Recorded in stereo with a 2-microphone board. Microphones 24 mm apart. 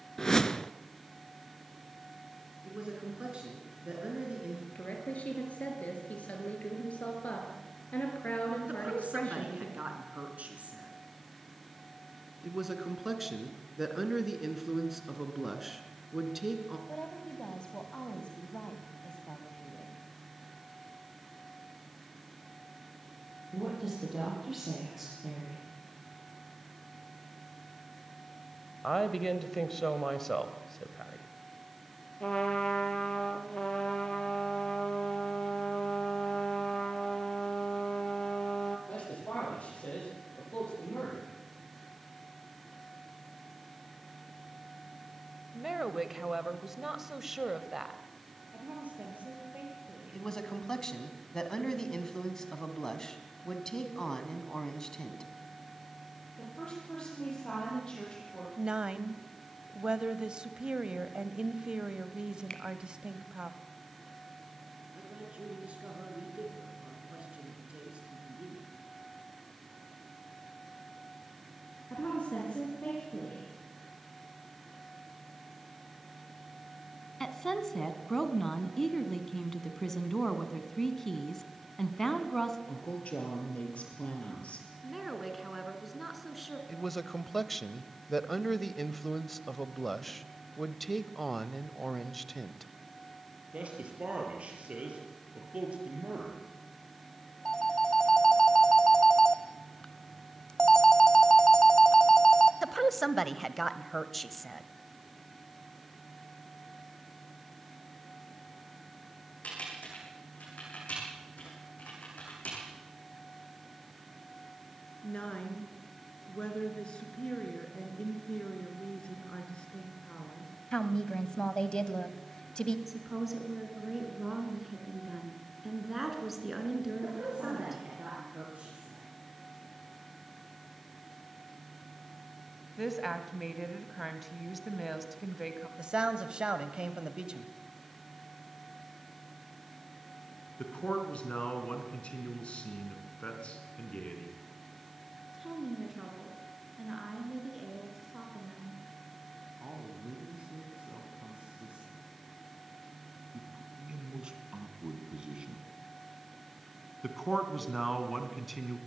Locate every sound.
0.2 s a whoosh: 20° left (ahead or behind), 0.7 m
2.6 s a man speaking: 45° right (ahead or behind), 4.5 m
4.8 s a woman speaking: 75° left (ahead or behind), 5.5 m
8.7 s a woman speaking: 65° right (ahead or behind), 4 m
12.4 s a man speaking: 10° right (ahead or behind), 2.5 m
16.9 s a woman speaking: 45° left (ahead or behind), 1.7 m
23.5 s a woman speaking: 10° right (ahead or behind), 7.5 m
28.8 s a woman speaking: 10° left (ahead or behind), 1.4 m
32.2 s a trumpet: 30° left (ahead or behind), 2 m
38.9 s a man speaking: 65° left (ahead or behind), 9 m
45.5 s a woman speaking: 15° right (ahead or behind), 1.4 m
48.5 s a woman speaking: 75° right (ahead or behind), 6 m
50.1 s a man speaking: 25° left (ahead or behind), 2.5 m
56.4 s a woman speaking: 40° left (ahead or behind), 9 m
58.6 s a woman speaking: 35° right (ahead or behind), 1.3 m
62.5 s a finger snap: 40° left (ahead or behind), 1.9 m
64.9 s a man speaking: 50° right (ahead or behind), 4.5 m
71.9 s a woman speaking: 65° left (ahead or behind), 4.5 m
77.2 s a woman speaking: 10° left (ahead or behind), 2 m
82.7 s a woman speaking: 55° left (ahead or behind), 5 m
84.8 s a woman speaking: 5° right (ahead or behind), 3 m
86.7 s a man speaking: 10° left (ahead or behind), 0.9 m
93.5 s a man speaking: 55° right (ahead or behind), 6 m
97.5 s a phone ringing: 30° left (ahead or behind), 1.1 m
102.6 s a woman speaking: 10° left (ahead or behind), 1.1 m
109.4 s typing on a keyboard: 80° left, 9.5 m
115.0 s a woman speaking: 45° left (ahead or behind), 4 m
120.7 s a woman speaking: 35° left (ahead or behind), 1.6 m
122.9 s a woman speaking: 10° right (ahead or behind), 4 m
127.0 s a woman speaking: 65° right (ahead or behind), 6 m
132.8 s a woman speaking: centre (ahead or behind), 1.4 m
135.8 s a man speaking: 35° right (ahead or behind), 1.4 m
140.6 s a man speaking: 55° left (ahead or behind), 4 m
145.3 s a woman speaking: 10° right (ahead or behind), 4.5 m
149.6 s a man speaking: 50° right (ahead or behind), 3 m
153.3 s a man speaking: 35° right (ahead or behind), 3 m
157.0 s a man speaking: 5° left (ahead or behind), 2.5 m